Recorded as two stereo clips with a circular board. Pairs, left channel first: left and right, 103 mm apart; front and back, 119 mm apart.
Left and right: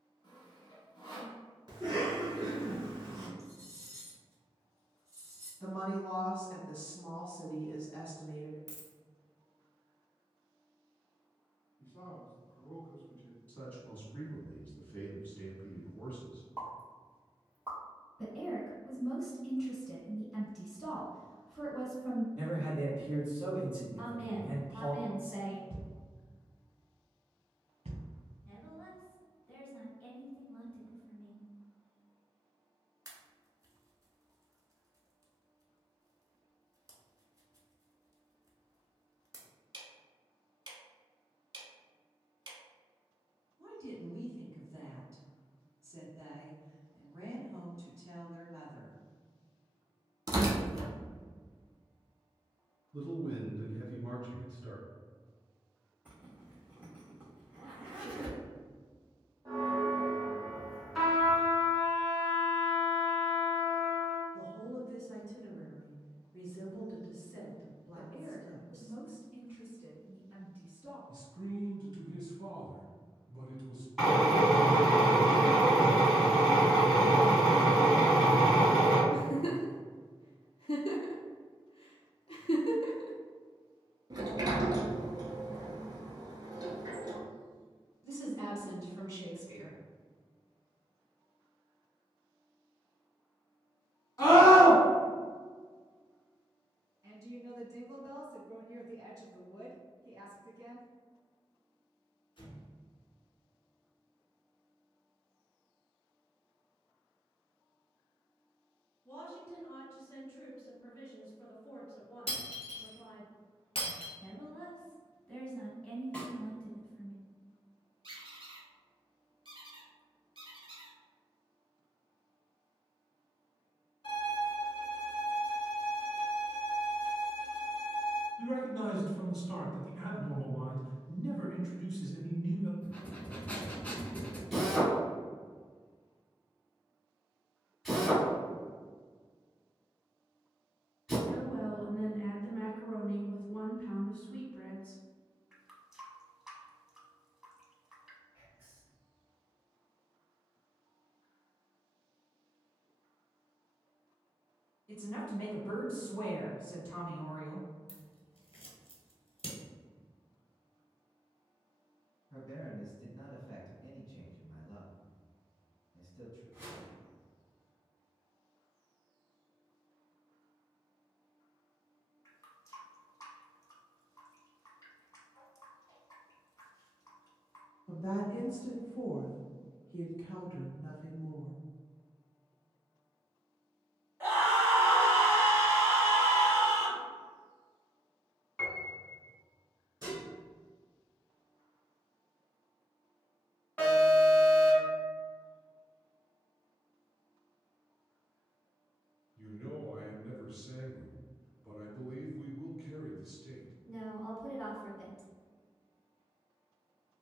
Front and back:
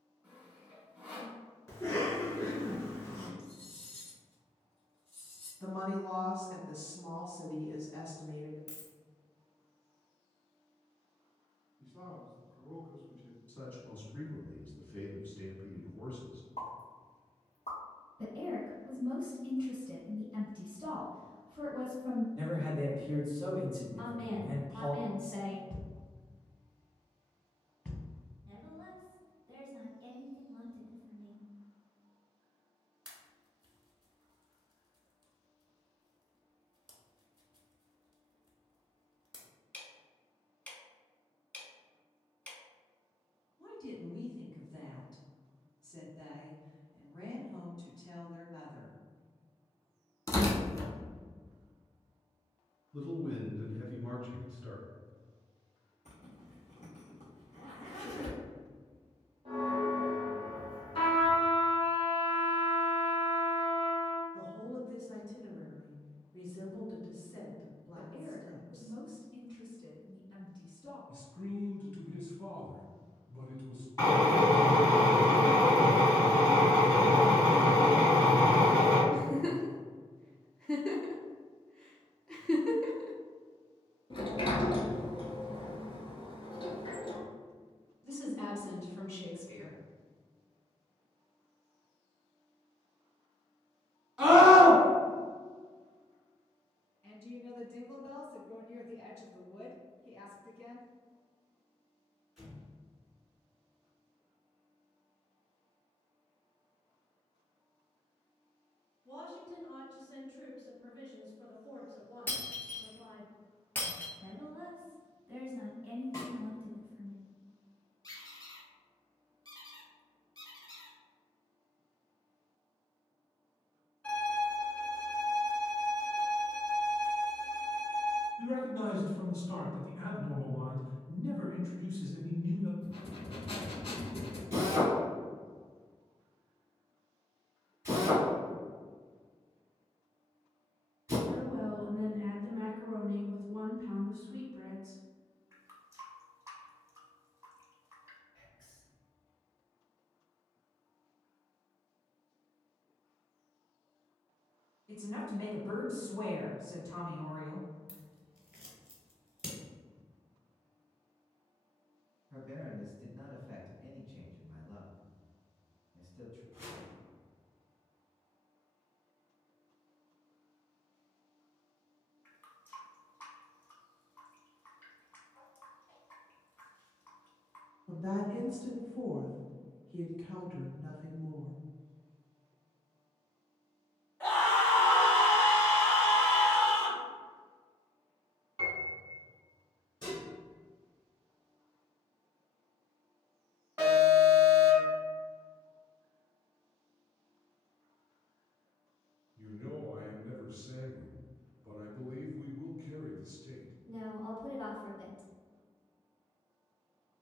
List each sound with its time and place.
0.2 s sawing: 105° left, 1.0 m
1.7 s a cough: 60° right, 1.7 m
3.4 s cutlery clinking: 30° right, 1.5 m
5.6 s a woman speaking: 40° left, 1.0 m
8.7 s a dropped coin: 45° left, 0.7 m
11.8 s a man speaking: 75° left, 1.5 m
13.5 s a man speaking: 45° left, 1.2 m
16.6 s a pop: 15° right, 1.5 m
18.2 s a woman speaking: 175° right, 1.7 m
22.4 s a man speaking: 20° right, 1.8 m
24.0 s a woman speaking: 65° right, 1.1 m
25.7 s a thud: 80° right, 1.1 m
28.4 s a woman speaking: 160° left, 1.4 m
33.0 s a pop: 140° right, 0.7 m
39.7 s ticking: 75° right, 0.6 m
43.6 s a woman speaking: 40° right, 1.5 m
50.3 s tearing paper: 55° right, 0.7 m
52.9 s a man speaking: 90° right, 1.4 m
56.0 s a zipper: 15° right, 1.6 m
59.5 s a bell: 145° right, 0.8 m
61.0 s a trumpet: 5° right, 1.4 m
64.3 s a woman speaking: 45° right, 1.9 m
67.9 s a woman speaking: 25° right, 1.9 m
71.1 s a man speaking: 70° right, 1.5 m
74.0 s a drill: straight ahead, 1.7 m
79.1 s a giggle: 80° left, 0.7 m
84.1 s a sliding door: 40° right, 0.8 m
88.0 s a woman speaking: 55° right, 1.5 m
94.2 s a scream: 100° left, 2.0 m
97.0 s a woman speaking: 60° right, 2.0 m
102.4 s an explosion: 95° left, 1.1 m
109.0 s a woman speaking: 25° left, 1.7 m
112.3 s breaking glass: 70° left, 0.9 m
114.2 s a woman speaking: 145° left, 1.0 m
116.1 s a snare drum: 25° left, 1.0 m
118.0 s a squeak: 55° right, 0.7 m
124.0 s a violin: 75° left, 0.8 m
128.4 s a man speaking: 5° right, 1.7 m
132.8 s breathing: 15° left, 0.6 m
134.5 s a drill: straight behind, 1.1 m
141.3 s a woman speaking: 155° left, 1.1 m
145.5 s a running tap: 170° right, 0.7 m
148.3 s whispering: 30° right, 1.9 m
154.9 s a woman speaking: 40° left, 1.2 m
157.9 s scissors: 100° left, 1.2 m
162.3 s a man speaking: 90° left, 1.9 m
166.5 s a whoosh: 135° right, 1.2 m
172.2 s a running tap: 60° left, 0.8 m
177.9 s a woman speaking: 90° left, 1.1 m
184.2 s a scream: 50° right, 1.4 m
188.6 s a piano: 170° left, 0.8 m
190.0 s dishes clattering: 45° right, 1.9 m
193.8 s an alarm: 145° left, 1.3 m
199.4 s a man speaking: 170° right, 1.2 m
203.8 s a woman speaking: 5° right, 2.0 m